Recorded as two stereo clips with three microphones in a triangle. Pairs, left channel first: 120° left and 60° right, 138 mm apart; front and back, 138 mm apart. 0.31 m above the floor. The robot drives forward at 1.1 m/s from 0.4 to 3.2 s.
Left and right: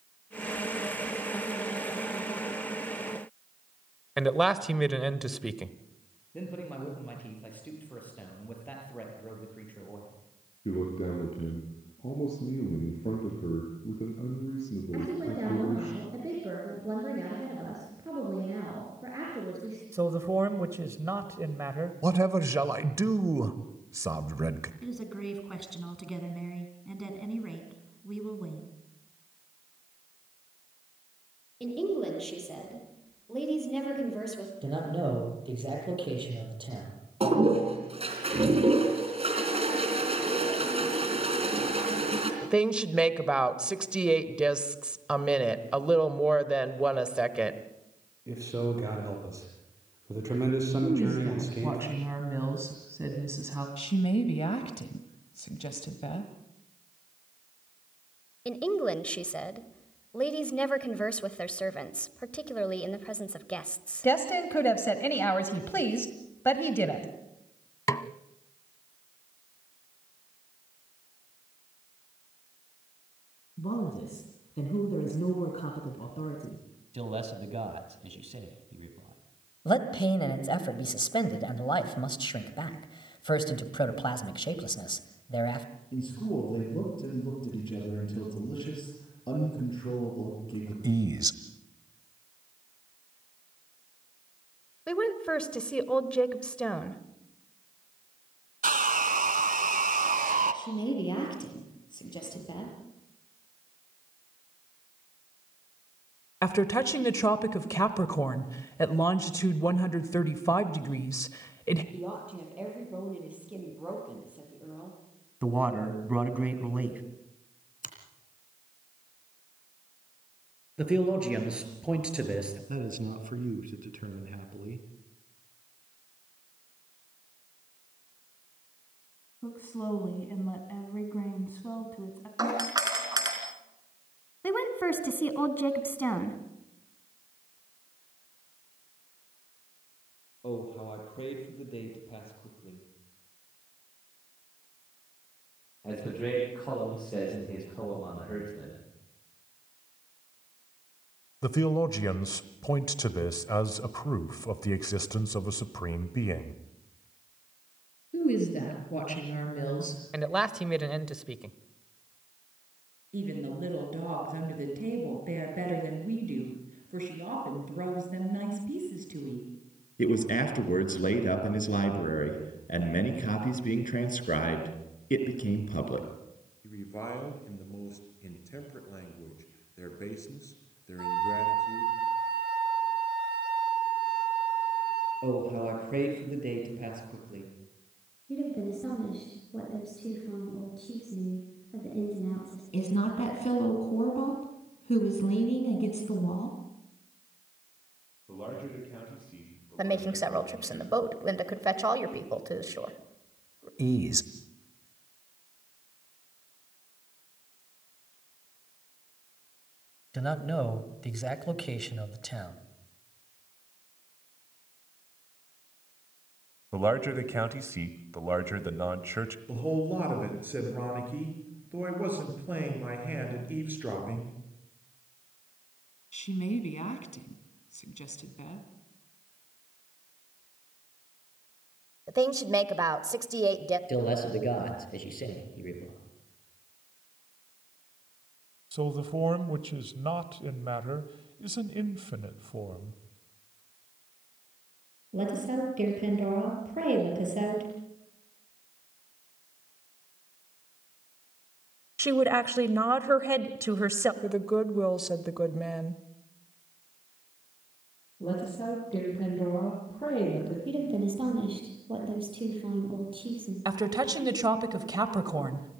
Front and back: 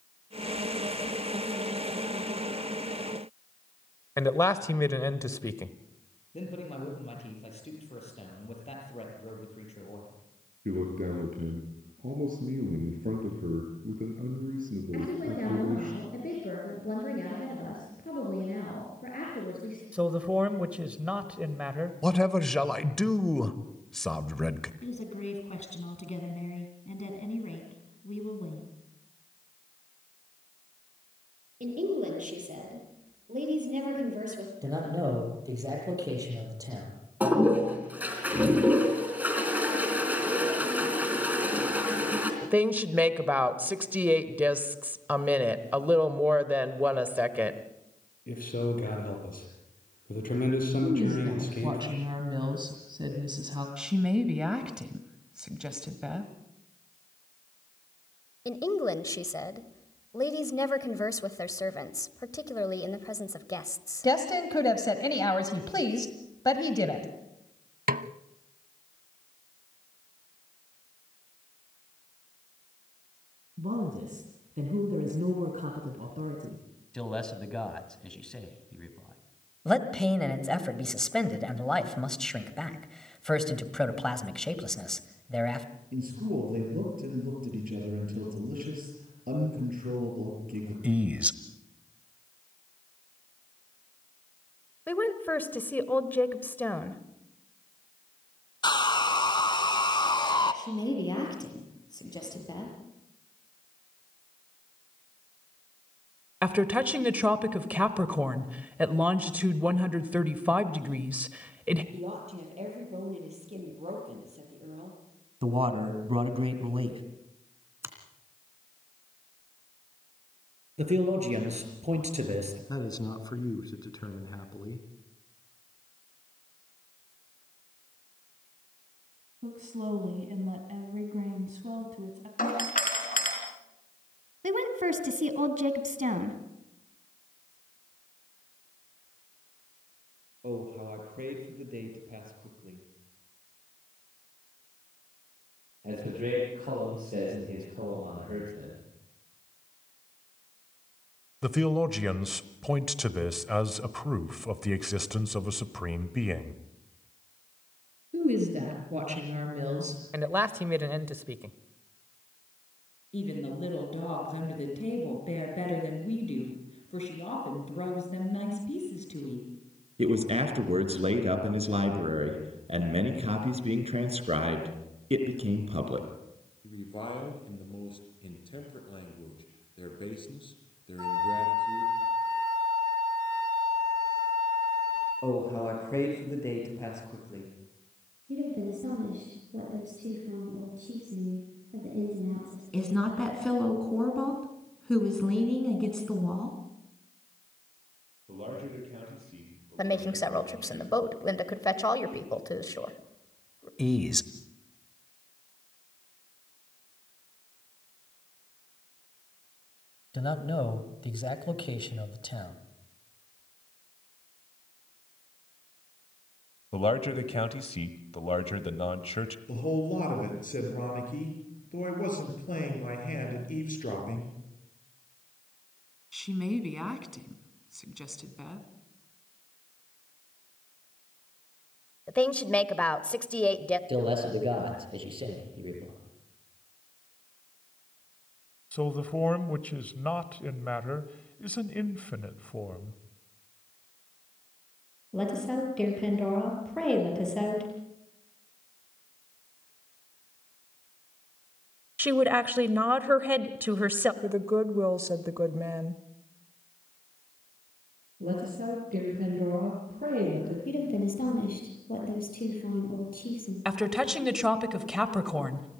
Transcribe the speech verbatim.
And at last he made an end to speaking. Then putting my whip in my teeth, I stooped for a stone, and with that threat drove the creature away. He looked down at him, almost kneeling in front of her with an As unreasonable we went down the declaration. marshal, a big bird went blundering out ahead of us, probably an owl, for afterwards we So the form which is not in matter. Whatever shall I do? Sobbed Redcoat. It is a grave question altogether, Mary, and at any rate, we will wait. In England, she said, ladies never converse with... Do not know the exact location of the town. Things should make about sixty-eight discs a minute, a little more than one a second. If so, God help us. With a tremendous summer journey on skate. Watching our mills, said Missus Huck. She may be acting, suggested Beth. In England, she said, ladies never converse with their servants, particularly in the presence of guests. Destin could have set any hours he pleased, but he didn't. Voluntas, than whom there is no more competent authority. Still less of the gods, as you say, he replied. Let pain and its effort be suspended, and life must shrink back, first into protoplasmic shapelessness, thereafter... In school, they looked and looked at each other until delicious, uncontrollable giggles. Ease. We went first to see old Jacob Stone. She may be acting, suggested Beth. After touching the Tropic of Capricorn at longitude one hundred thirty-five degrees, it... He ought to have every bone in his skin broken, said the Earl. The water brought a great relief. The theologians point to this. That is not for you to determine happily. Look slowly and let every grain swell to its... We went first to see old Jacob Stone. Oh, how I prayed for the day to pass quickly. As the great Cullum says in his poem on the herdsman. The theologians point to this as a proof of the existence of a supreme being. Who is that watching our mills? And at last he made an end to speaking. Even the little dogs under the table fare better than we do, for she often throws them nice pieces to eat. It was afterwards laid up in his library, and many copies being transcribed, it became public. He reviled in the most intemperate language their baseness, their ingratitude. Oh, how I prayed for the day to pass quickly. You'd have been astonished what those two fine old chiefs knew of the ins and outs. Is not that fellow Corbould, who is leaning against the wall? The larger the county seat... By making several trips in the boat, Glinda could fetch all your people to the shore. Ease. Do not know the exact location of the town. The larger the county seat, the larger the non-church... The whole lot of it, said Ronicky, though I wasn't playing my hand at eavesdropping. She may be acting, suggested Beth. The thing should make about sixty-eight dip... Still less of the gods, as you say, he replied. So the form which is not in matter is an infinite form. Let us out, dear Pandora, pray let us out. She would actually nod her head to herself. With a good will, said the good man. Let us out, dear Pandora, pray let us... You'd have been astonished what those two fine old chiefs... After touching the Tropic of Capricorn,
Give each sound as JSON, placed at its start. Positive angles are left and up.
{"t": 4.2, "sound": "a man speaking", "azimuth_deg": 25, "distance_m": 1.0}
{"t": 6.3, "sound": "a man speaking", "azimuth_deg": 40, "distance_m": 7.0}
{"t": 10.7, "sound": "a man speaking", "azimuth_deg": 170, "distance_m": 4.5}
{"t": 14.9, "sound": "a woman speaking", "azimuth_deg": 5, "distance_m": 6.0}
{"t": 19.9, "sound": "a man speaking", "azimuth_deg": -105, "distance_m": 1.3}
{"t": 22.0, "sound": "a man speaking", "azimuth_deg": -80, "distance_m": 0.9}
{"t": 24.8, "sound": "a woman speaking", "azimuth_deg": 30, "distance_m": 3.5}
{"t": 31.6, "sound": "a woman speaking", "azimuth_deg": -150, "distance_m": 9.5}
{"t": 34.6, "sound": "a man speaking", "azimuth_deg": -115, "distance_m": 8.0}
{"t": 37.2, "sound": "a toilet flushing", "azimuth_deg": -100, "distance_m": 3.5}
{"t": 42.4, "sound": "a woman speaking", "azimuth_deg": -125, "distance_m": 1.1}
{"t": 48.3, "sound": "a man speaking", "azimuth_deg": 10, "distance_m": 6.5}
{"t": 50.8, "sound": "a woman speaking", "azimuth_deg": -130, "distance_m": 2.5}
{"t": 53.8, "sound": "a woman speaking", "azimuth_deg": 95, "distance_m": 1.3}
{"t": 58.5, "sound": "a woman speaking", "azimuth_deg": 45, "distance_m": 1.0}
{"t": 64.0, "sound": "a woman speaking", "azimuth_deg": 50, "distance_m": 1.5}
{"t": 67.9, "sound": "a snare drum", "azimuth_deg": -175, "distance_m": 0.6}
{"t": 73.6, "sound": "a woman speaking", "azimuth_deg": 160, "distance_m": 3.0}
{"t": 76.9, "sound": "a man speaking", "azimuth_deg": -85, "distance_m": 2.0}
{"t": 79.7, "sound": "a man speaking", "azimuth_deg": 85, "distance_m": 1.9}
{"t": 85.9, "sound": "a man speaking", "azimuth_deg": 175, "distance_m": 7.0}
{"t": 90.8, "sound": "a man speaking", "azimuth_deg": -105, "distance_m": 1.1}
{"t": 94.9, "sound": "a woman speaking", "azimuth_deg": 50, "distance_m": 1.2}
{"t": 98.6, "sound": "sawing", "azimuth_deg": -60, "distance_m": 1.3}
{"t": 100.5, "sound": "a woman speaking", "azimuth_deg": 60, "distance_m": 6.5}
{"t": 106.4, "sound": "a woman speaking", "azimuth_deg": 120, "distance_m": 1.1}
{"t": 111.9, "sound": "a woman speaking", "azimuth_deg": -140, "distance_m": 7.5}
{"t": 115.4, "sound": "a man speaking", "azimuth_deg": -135, "distance_m": 2.5}
{"t": 117.8, "sound": "a finger snap", "azimuth_deg": 110, "distance_m": 3.0}
{"t": 120.8, "sound": "a man speaking", "azimuth_deg": -145, "distance_m": 4.5}
{"t": 122.7, "sound": "a man speaking", "azimuth_deg": -60, "distance_m": 2.5}
{"t": 129.4, "sound": "a woman speaking", "azimuth_deg": -165, "distance_m": 2.5}
{"t": 132.4, "sound": "a doorbell", "azimuth_deg": 5, "distance_m": 4.0}
{"t": 134.4, "sound": "a woman speaking", "azimuth_deg": -165, "distance_m": 2.5}
{"t": 140.4, "sound": "a man speaking", "azimuth_deg": 170, "distance_m": 6.0}
{"t": 145.8, "sound": "a man speaking", "azimuth_deg": -160, "distance_m": 9.0}
{"t": 151.4, "sound": "a man speaking", "azimuth_deg": 95, "distance_m": 0.9}
{"t": 158.1, "sound": "a woman speaking", "azimuth_deg": 145, "distance_m": 6.0}
{"t": 160.1, "sound": "a man speaking", "azimuth_deg": -135, "distance_m": 0.9}
{"t": 163.1, "sound": "a woman speaking", "azimuth_deg": -40, "distance_m": 5.5}
{"t": 170.0, "sound": "a man speaking", "azimuth_deg": 140, "distance_m": 3.5}
{"t": 176.6, "sound": "a man speaking", "azimuth_deg": 50, "distance_m": 4.5}
{"t": 181.0, "sound": "a flute", "azimuth_deg": -115, "distance_m": 9.0}
{"t": 185.2, "sound": "a man speaking", "azimuth_deg": -70, "distance_m": 8.5}
{"t": 188.3, "sound": "a woman speaking", "azimuth_deg": -155, "distance_m": 5.5}
{"t": 192.7, "sound": "a woman speaking", "azimuth_deg": 85, "distance_m": 4.0}
{"t": 198.3, "sound": "a man speaking", "azimuth_deg": -140, "distance_m": 10.0}
{"t": 199.8, "sound": "a woman speaking", "azimuth_deg": -25, "distance_m": 1.4}
{"t": 203.8, "sound": "a man speaking", "azimuth_deg": -85, "distance_m": 1.1}
{"t": 210.1, "sound": "a man speaking", "azimuth_deg": 35, "distance_m": 1.6}
{"t": 216.7, "sound": "a man speaking", "azimuth_deg": 5, "distance_m": 1.3}
{"t": 219.5, "sound": "a man speaking", "azimuth_deg": 15, "distance_m": 6.0}
{"t": 226.1, "sound": "a woman speaking", "azimuth_deg": 90, "distance_m": 2.5}
{"t": 232.1, "sound": "a woman speaking", "azimuth_deg": -65, "distance_m": 0.9}
{"t": 233.9, "sound": "a man speaking", "azimuth_deg": 130, "distance_m": 6.0}
{"t": 238.7, "sound": "a man speaking", "azimuth_deg": -75, "distance_m": 1.1}
{"t": 245.1, "sound": "a woman speaking", "azimuth_deg": -85, "distance_m": 6.5}
{"t": 252.0, "sound": "a woman speaking", "azimuth_deg": -115, "distance_m": 1.0}
{"t": 254.2, "sound": "a woman speaking", "azimuth_deg": -140, "distance_m": 0.9}
{"t": 258.2, "sound": "a woman speaking", "azimuth_deg": -170, "distance_m": 7.5}
{"t": 260.6, "sound": "a woman speaking", "azimuth_deg": -5, "distance_m": 7.5}
{"t": 263.6, "sound": "a woman speaking", "azimuth_deg": -95, "distance_m": 1.8}